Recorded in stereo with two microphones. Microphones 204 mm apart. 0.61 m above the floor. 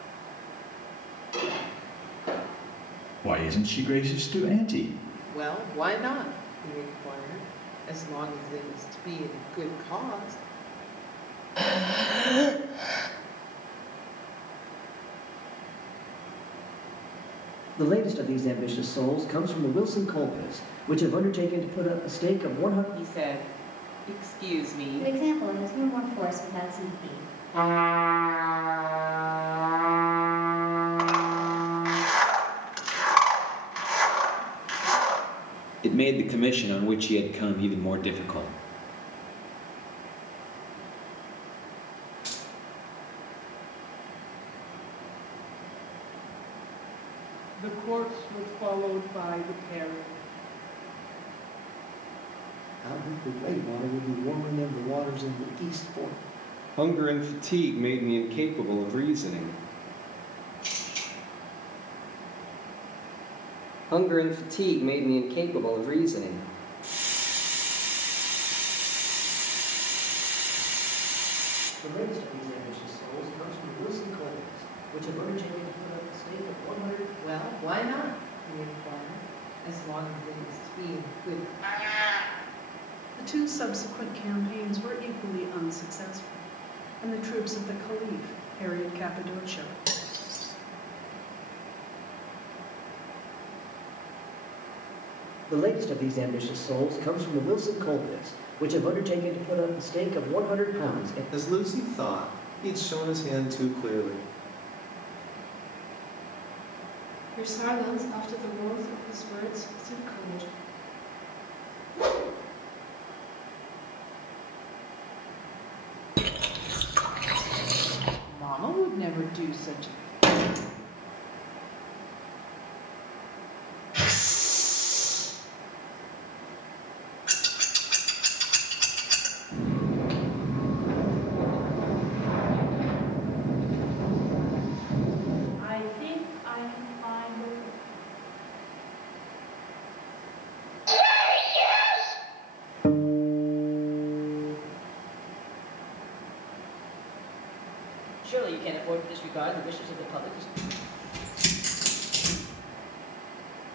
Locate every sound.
1.3 s dishes clattering: 25° right (ahead or behind), 3.5 m
3.2 s a man speaking: 35° left (ahead or behind), 1.0 m
5.3 s a woman speaking: centre (ahead or behind), 1.1 m
11.6 s breathing: centre (ahead or behind), 0.6 m
17.8 s a man speaking: 20° left (ahead or behind), 1.4 m
22.9 s a woman speaking: 25° right (ahead or behind), 1.5 m
25.0 s a woman speaking: 35° right (ahead or behind), 3 m
27.5 s a trumpet: 10° left (ahead or behind), 1.4 m
31.0 s a zipper: 5° right (ahead or behind), 1.4 m
35.8 s a man speaking: 35° left (ahead or behind), 0.7 m
42.2 s keys jangling: 60° right (ahead or behind), 1.6 m
47.6 s a woman speaking: 30° right (ahead or behind), 1.5 m
52.8 s a man speaking: 30° right (ahead or behind), 1.1 m
56.8 s a man speaking: 35° right (ahead or behind), 0.7 m
60.6 s a camera shutter: 80° right, 4 m
63.9 s a man speaking: 20° left (ahead or behind), 0.8 m
66.8 s a hiss: 10° right (ahead or behind), 0.6 m
71.8 s a man speaking: 55° right (ahead or behind), 3.5 m
77.2 s a woman speaking: 70° right (ahead or behind), 2.5 m
81.6 s a cat meowing: 75° right (ahead or behind), 1.5 m
83.2 s a woman speaking: centre (ahead or behind), 1.3 m
89.9 s cutlery clinking: 40° right (ahead or behind), 0.8 m
95.5 s a man speaking: 40° right (ahead or behind), 1.7 m
101.3 s a man speaking: centre (ahead or behind), 0.9 m
107.4 s a woman speaking: 80° right, 3.5 m
112.0 s a whoosh: 45° right (ahead or behind), 3 m
116.2 s chewing: 50° right (ahead or behind), 0.5 m
118.3 s a woman speaking: 25° left (ahead or behind), 0.8 m
120.2 s a door slam: 30° right (ahead or behind), 0.9 m
123.9 s a hiss: 45° right (ahead or behind), 3.5 m
127.3 s scissors: 65° right (ahead or behind), 1.5 m
129.5 s snoring: 65° right (ahead or behind), 3 m
135.6 s a woman speaking: 40° right (ahead or behind), 3.5 m
140.9 s a scream: 15° right (ahead or behind), 1.4 m
142.8 s a guitar: 55° left (ahead or behind), 0.8 m
148.2 s a man speaking: 30° right (ahead or behind), 2 m
150.6 s tearing paper: 35° right (ahead or behind), 2 m